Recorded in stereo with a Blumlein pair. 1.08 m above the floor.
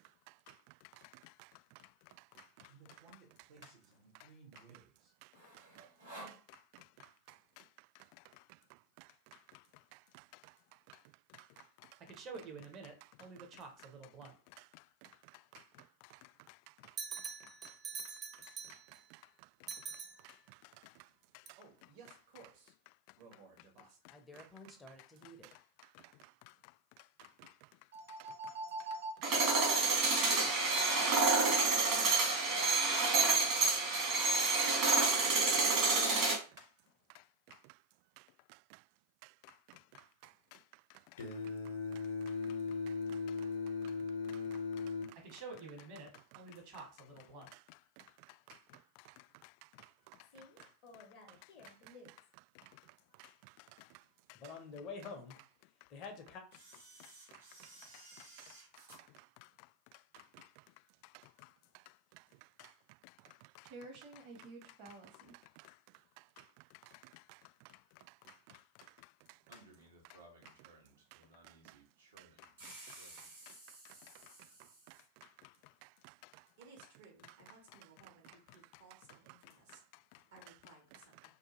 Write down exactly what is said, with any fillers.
In the quiet places on green waves. I could show it you in a minute, only the chalk's a little blunt. Oh, yes, of course, roared Javas. I thereupon started to heat it. I can show it you in a minute, only the chalk's a little blunt. See, or rather hear the news. But on their way home, they had to pass. Cherishing a huge fallacy. Under me, the throbbing turned to an uneasy churning. It is true. I once knew a woman who proved false and infamous. I replied with something.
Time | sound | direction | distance
2.7 | a man speaking | 55° right | 0.9 m
5.3 | sawing | 70° right | 1.4 m
12.0 | a man speaking | 30° right | 0.8 m
17.0 | a bell | 30° right | 0.7 m
21.6 | a man speaking | 45° right | 1.0 m
24.1 | a woman speaking | 15° left | 0.6 m
27.9 | a phone ringing | 65° right | 0.6 m
29.2 | hammering | 40° right | 1.2 m
41.2 | singing | 60° left | 0.6 m
45.1 | a man speaking | 50° right | 1.4 m
50.2 | a woman speaking | 45° left | 0.7 m
54.4 | a man speaking | 40° left | 0.6 m
56.5 | a camera shutter | 60° right | 1.0 m
63.6 | a woman speaking | 45° right | 1.1 m
69.5 | a man speaking | 65° right | 1.0 m
72.6 | a hiss | 70° right | 1.5 m
76.6 | a woman speaking | 60° right | 1.2 m